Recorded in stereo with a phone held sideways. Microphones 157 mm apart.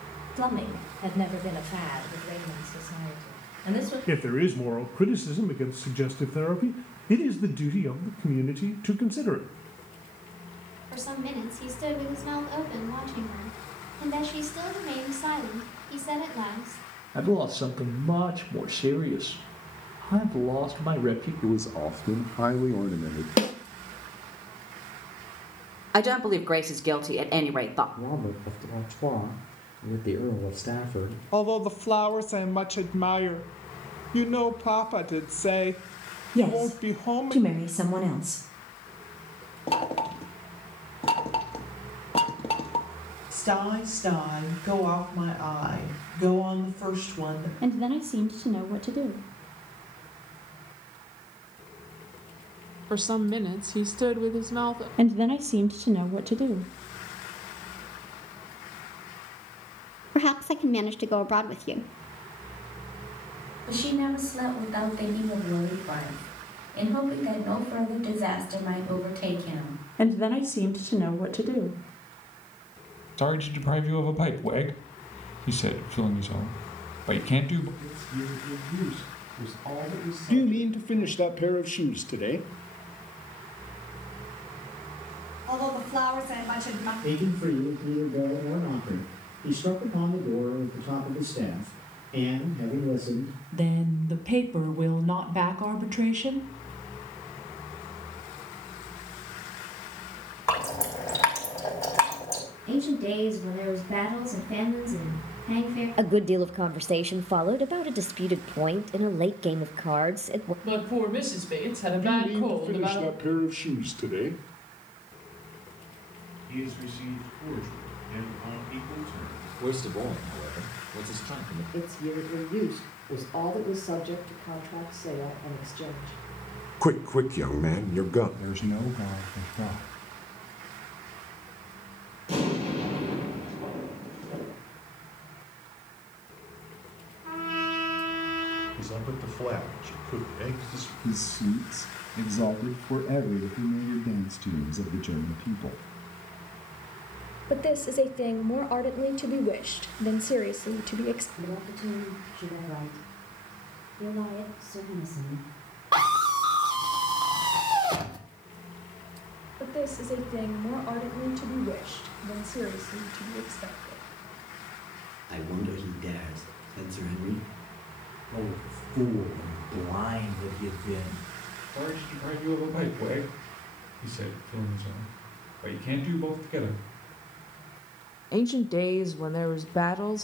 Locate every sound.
0.4 s a woman speaking: 65° right (ahead or behind), 2 m; by 4.0 s 75° right (ahead or behind), 4.5 m
4.1 s a man speaking: 15° left (ahead or behind), 1.0 m
10.9 s a woman speaking: 45° right (ahead or behind), 2.5 m
17.1 s a man speaking: 25° right (ahead or behind), 1.3 m
21.4 s a man speaking: 20° left (ahead or behind), 0.8 m
23.4 s a snare drum: 60° left (ahead or behind), 0.9 m
25.9 s a woman speaking: 25° right (ahead or behind), 1.1 m
28.0 s a man speaking: 70° left (ahead or behind), 1.1 m
31.3 s a woman speaking: 45° left (ahead or behind), 0.7 m
36.4 s a woman speaking: centre (ahead or behind), 1.3 m
39.7 s knocking: 40° left (ahead or behind), 1.0 m
43.3 s a woman speaking: 65° right (ahead or behind), 4 m
47.6 s a woman speaking: 40° right (ahead or behind), 1.1 m
52.9 s a woman speaking: 30° right (ahead or behind), 0.6 m
55.0 s a woman speaking: 45° right (ahead or behind), 0.8 m
60.1 s a woman speaking: 45° left (ahead or behind), 0.6 m
63.7 s a woman speaking: 80° right, 7.5 m
70.0 s a woman speaking: 15° left (ahead or behind), 1.8 m
73.2 s a man speaking: 45° left (ahead or behind), 1.2 m
77.8 s a woman speaking: 60° right (ahead or behind), 7 m
80.3 s a man speaking: 60° left (ahead or behind), 1.0 m
85.5 s a woman speaking: 70° right (ahead or behind), 7 m
87.0 s a man speaking: 65° right (ahead or behind), 4 m
93.5 s a woman speaking: 55° right (ahead or behind), 1.6 m
100.5 s dripping: 20° left (ahead or behind), 3 m
102.7 s a woman speaking: 50° right (ahead or behind), 7.5 m
106.0 s a woman speaking: 45° right (ahead or behind), 0.6 m
110.6 s a woman speaking: 85° right, 4 m
112.0 s a man speaking: 60° right (ahead or behind), 1.8 m
116.5 s a man speaking: 75° right (ahead or behind), 6.5 m
119.6 s a man speaking: 30° right (ahead or behind), 2.5 m
121.7 s a woman speaking: 55° left (ahead or behind), 1.7 m
126.8 s a man speaking: 20° left (ahead or behind), 0.8 m
128.4 s a man speaking: 55° left (ahead or behind), 1.1 m
132.3 s an explosion: 45° right (ahead or behind), 3.5 m
137.2 s a trumpet: 60° right (ahead or behind), 4 m
138.8 s a man speaking: 5° right (ahead or behind), 3 m
141.0 s a man speaking: 55° left (ahead or behind), 1.0 m
147.5 s a woman speaking: 65° left (ahead or behind), 1.0 m
151.4 s a woman speaking: 70° right (ahead or behind), 3.5 m
155.9 s a scream: 30° right (ahead or behind), 2 m
159.6 s a woman speaking: 5° right (ahead or behind), 3.5 m
165.3 s a man speaking: 70° right (ahead or behind), 2.5 m
168.3 s a man speaking: 75° right (ahead or behind), 6 m
171.7 s a man speaking: 65° right (ahead or behind), 4.5 m
178.3 s a woman speaking: 25° left (ahead or behind), 0.5 m